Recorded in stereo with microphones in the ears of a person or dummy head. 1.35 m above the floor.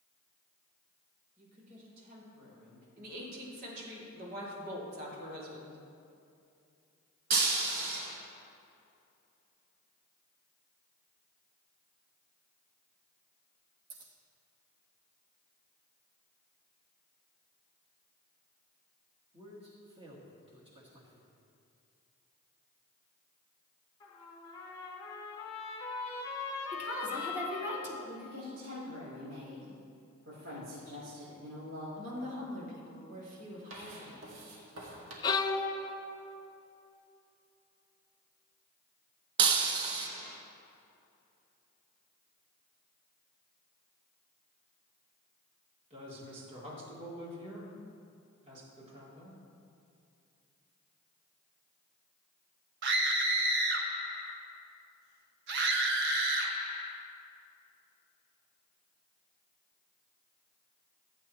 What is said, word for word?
In the eighteenth century, the wife bolts after her husband. Words fail me to express my feeling. Because I have every right to be a contemporary maid. Refrain suggested in a lull among the humbler people were a few of high Does Mister Huxtable live here? Asked the traveler.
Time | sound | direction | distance
1.4 | a woman speaking | 45° right (ahead or behind) | 4 m
3.0 | a woman speaking | 50° right (ahead or behind) | 3 m
7.3 | breaking glass | 55° right (ahead or behind) | 2 m
13.9 | scissors | 25° right (ahead or behind) | 0.7 m
19.3 | a man speaking | 35° right (ahead or behind) | 1.7 m
24.0 | a trumpet | 15° left (ahead or behind) | 1.4 m
26.7 | a woman speaking | 10° right (ahead or behind) | 2.5 m
28.0 | a woman speaking | 75° right (ahead or behind) | 4 m
32.0 | a woman speaking | 50° right (ahead or behind) | 3.5 m
33.7 | writing | 85° right | 2.0 m
35.2 | a violin | 20° left (ahead or behind) | 1.0 m
39.4 | breaking glass | 35° right (ahead or behind) | 0.6 m
45.9 | a woman speaking | 40° right (ahead or behind) | 3.5 m
52.8 | a scream | 65° right (ahead or behind) | 0.8 m